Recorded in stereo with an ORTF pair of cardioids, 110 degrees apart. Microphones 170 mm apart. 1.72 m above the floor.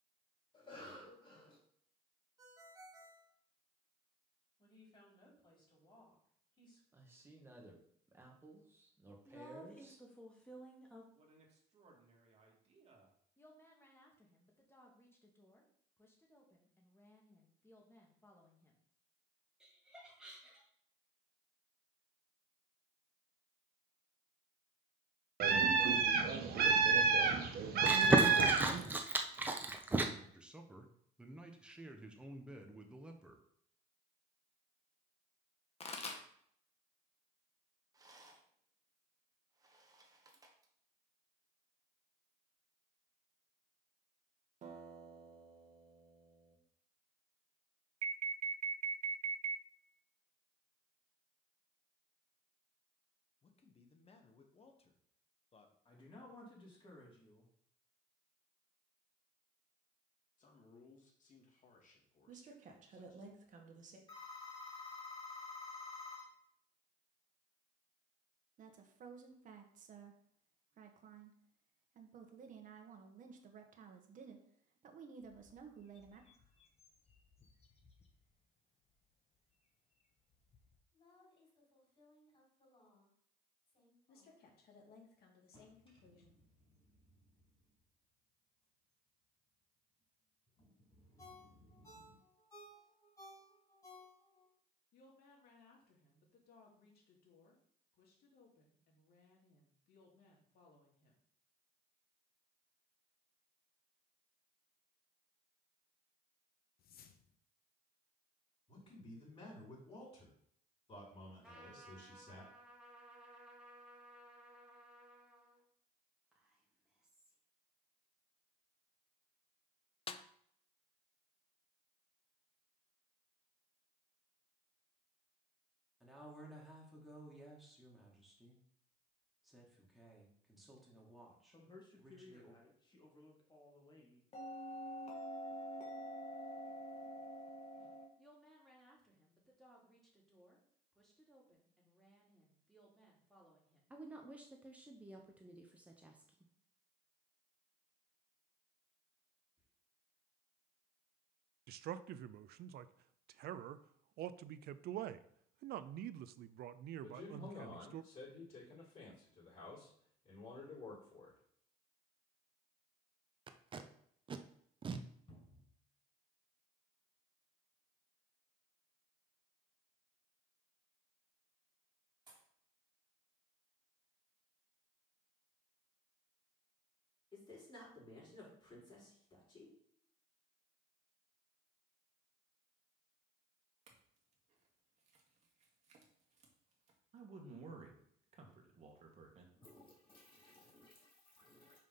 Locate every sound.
0.5 s a cough: 30° left, 5 m
2.4 s a ringtone: 20° right, 1.9 m
4.6 s a woman speaking: 30° left, 4.5 m
6.9 s a man speaking: 15° right, 2 m
9.2 s a woman speaking: 5° left, 2.5 m
11.2 s a man speaking: 40° right, 2.5 m
13.4 s a woman speaking: 15° left, 2 m
19.6 s laughter: 5° right, 1.6 m
25.4 s a scream: 65° right, 1.6 m
27.9 s chewing: 10° right, 0.9 m
30.1 s a man speaking: 5° right, 1.2 m
35.8 s a pop: 35° left, 1.4 m
37.9 s a rattle: 20° right, 1.4 m
44.6 s a guitar: 45° right, 1.6 m
48.0 s an alarm: 40° right, 0.6 m
53.4 s a man speaking: 35° left, 1.5 m
55.9 s a man speaking: 30° left, 4 m
60.4 s a man speaking: 50° left, 2.5 m
62.3 s a woman speaking: 45° right, 2.0 m
64.1 s a phone ringing: 25° left, 4 m
68.6 s a woman speaking: 50° right, 1.5 m
75.2 s a bird: 40° left, 1.3 m
80.9 s a woman speaking: 30° left, 5 m
84.1 s a woman speaking: 65° left, 3 m
85.5 s a drawer: 35° left, 5 m
91.2 s a ringtone: 20° left, 4.5 m
94.9 s a woman speaking: 65° left, 3 m
106.8 s a whoosh: 60° left, 0.9 m
108.7 s a man speaking: 35° left, 5 m
111.4 s a trumpet: 5° right, 2.5 m
116.3 s whispering: 5° right, 3 m
120.1 s a snare drum: 35° left, 0.6 m
126.0 s a woman speaking: straight ahead, 3 m
131.5 s a man speaking: 25° left, 2.5 m
134.3 s a bell: 40° left, 1.9 m
138.2 s a woman speaking: straight ahead, 3.5 m
143.9 s a woman speaking: 10° right, 1.0 m
149.6 s whispering: 5° right, 3.5 m
151.7 s a man speaking: 65° right, 0.6 m
157.0 s a man speaking: 35° left, 4 m
163.5 s tape being pulled: 30° right, 0.7 m
165.3 s a cupboard door: 30° left, 5 m
172.3 s a pop: 25° right, 3 m
177.3 s a man speaking: 30° left, 4.5 m
183.9 s a clink: 45° right, 2 m
187.1 s a man speaking: 40° right, 2 m
189.6 s a toilet flushing: 30° left, 5 m